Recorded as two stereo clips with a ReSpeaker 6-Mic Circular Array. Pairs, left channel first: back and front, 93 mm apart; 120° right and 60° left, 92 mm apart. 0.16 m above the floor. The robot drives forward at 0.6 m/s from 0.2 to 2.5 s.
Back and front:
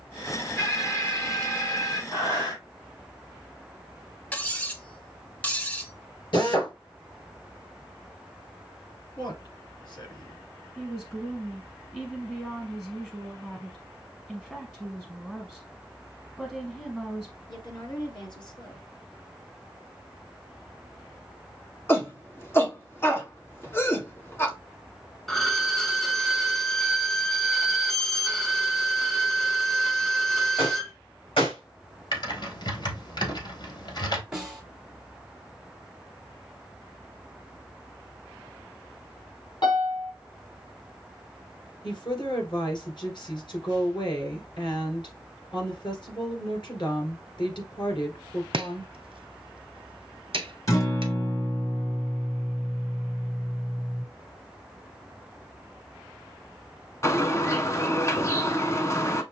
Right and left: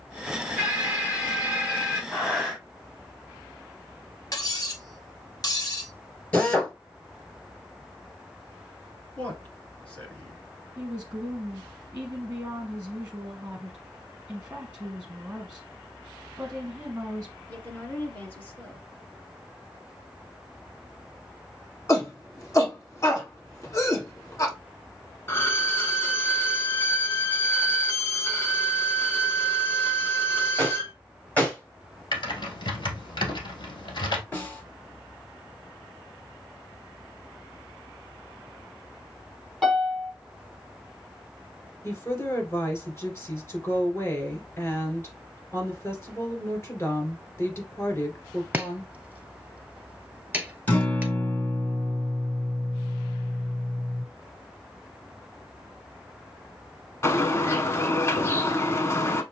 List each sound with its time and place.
0.6 s an alarm: 135° left, 3 m; by 2.0 s 145° left, 3.5 m
2.1 s breathing: 155° left, 3 m; by 2.6 s 160° left, 3 m
4.3 s cutlery clinking: 115° right, 0.9 m
6.3 s a drill: 170° left, 3 m
9.2 s a man speaking: 170° left, 2.5 m
10.8 s a woman speaking: 110° left, 1.1 m
17.5 s a woman speaking: 175° left, 2 m
21.9 s a shout: 140° right, 1.6 m
25.3 s a violin: 95° right, 1.0 m
30.6 s a gunshot: 165° left, 4 m
32.1 s typing on a keyboard: 150° right, 1.6 m
34.3 s a snare drum: 75° right, 1.6 m
39.6 s a piano: 155° left, 3 m
41.8 s a woman speaking: 175° right, 2 m
48.5 s chopping: 10° right, 0.9 m
50.7 s a guitar: 175° right, 2 m
57.0 s a bird: 155° right, 0.7 m